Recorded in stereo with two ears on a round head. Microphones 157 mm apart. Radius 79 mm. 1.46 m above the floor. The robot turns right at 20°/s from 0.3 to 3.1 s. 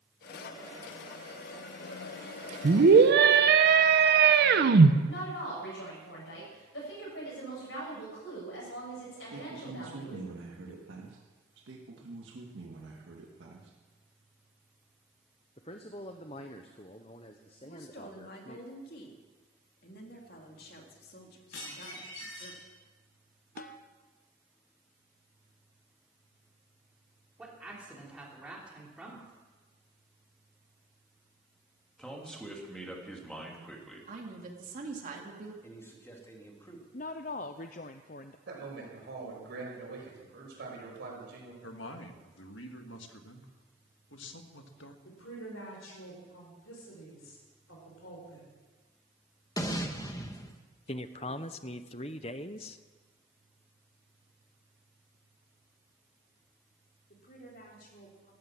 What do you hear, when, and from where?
2.6 s a scream: 55° right (ahead or behind), 1.0 m; by 4.9 s 65° right (ahead or behind), 1.0 m
5.1 s a woman speaking: 70° left (ahead or behind), 8 m
9.2 s a man speaking: 85° right, 2 m
11.6 s a man speaking: 70° right (ahead or behind), 2.0 m
15.6 s a man speaking: 30° left (ahead or behind), 0.8 m
17.6 s a woman speaking: 55° left (ahead or behind), 2.5 m
21.5 s dishes clattering: 85° left, 7.5 m
23.6 s a snare drum: 50° left (ahead or behind), 0.9 m
27.4 s a man speaking: 5° right (ahead or behind), 3 m
32.0 s a man speaking: 5° left (ahead or behind), 2.5 m
34.1 s a woman speaking: 50° right (ahead or behind), 2 m
35.6 s a man speaking: 15° left (ahead or behind), 3 m
36.9 s a woman speaking: 45° left (ahead or behind), 0.5 m
38.5 s a man speaking: 70° right (ahead or behind), 5.5 m
41.6 s a man speaking: 80° left, 1.6 m
45.0 s a woman speaking: 85° left, 5 m
49.6 s an explosion: 20° left (ahead or behind), 0.9 m
50.9 s a man speaking: 35° left (ahead or behind), 0.6 m
57.1 s a woman speaking: 55° left (ahead or behind), 3.5 m